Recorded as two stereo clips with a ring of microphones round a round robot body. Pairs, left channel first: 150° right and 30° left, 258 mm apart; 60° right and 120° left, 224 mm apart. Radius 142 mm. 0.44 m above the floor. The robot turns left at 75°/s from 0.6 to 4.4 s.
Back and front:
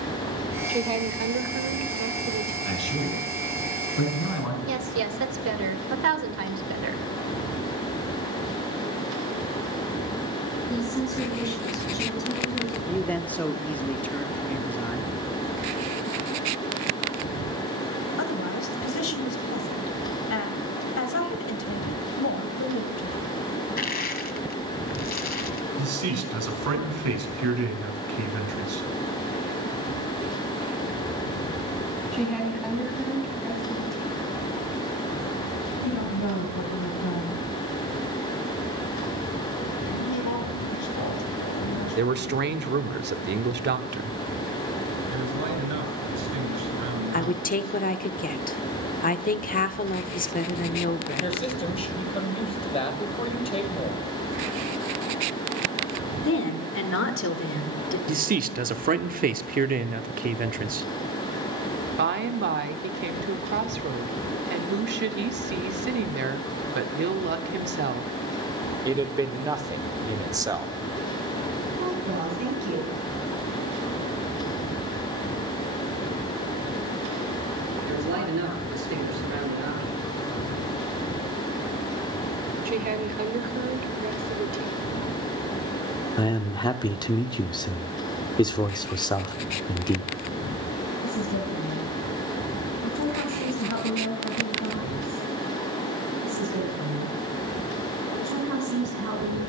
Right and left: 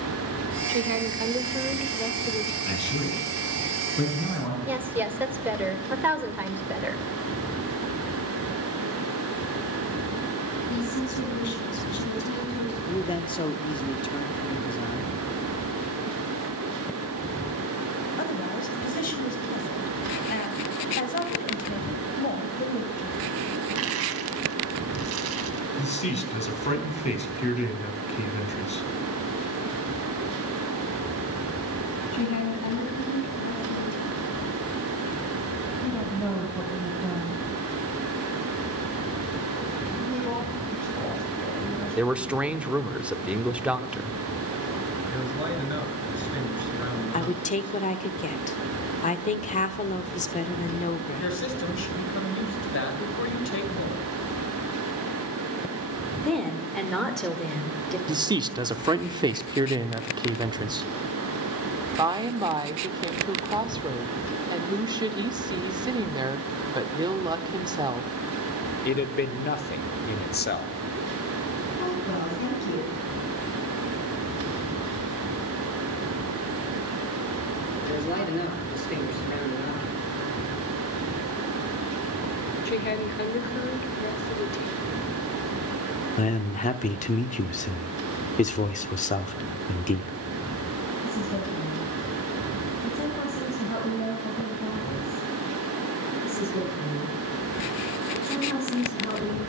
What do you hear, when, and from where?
0.7 s a woman speaking: 115° left, 1.5 m; by 2.5 s 25° right, 1.5 m
2.6 s a man speaking: 10° right, 5 m; by 4.6 s 140° right, 5 m
4.7 s a woman speaking: 40° left, 2.5 m
10.7 s a woman speaking: 75° right, 4.5 m
12.9 s a man speaking: 75° right, 1.0 m
18.2 s a woman speaking: 115° right, 2.5 m
23.8 s crushing: 150° left, 1.2 m
25.8 s a man speaking: straight ahead, 5.5 m
32.1 s a woman speaking: 60° right, 3 m
35.8 s a woman speaking: 150° right, 3 m
39.9 s a man speaking: 145° right, 9.5 m
42.0 s a man speaking: 40° left, 1.3 m
45.1 s a man speaking: 35° left, 7.5 m
47.1 s a woman speaking: 105° right, 1.0 m
51.2 s a woman speaking: 85° right, 2.5 m
56.2 s a woman speaking: 150° right, 2.0 m
58.1 s a man speaking: 60° left, 0.9 m
62.0 s a woman speaking: 55° left, 1.2 m
68.8 s a man speaking: 40° right, 1.1 m
71.7 s a woman speaking: 30° right, 5.5 m
77.8 s a man speaking: 10° right, 9.5 m
82.7 s a woman speaking: 25° right, 1.4 m
86.2 s a man speaking: 85° right, 0.9 m
91.0 s a woman speaking: 125° right, 2.5 m
96.2 s a woman speaking: 5° left, 5.5 m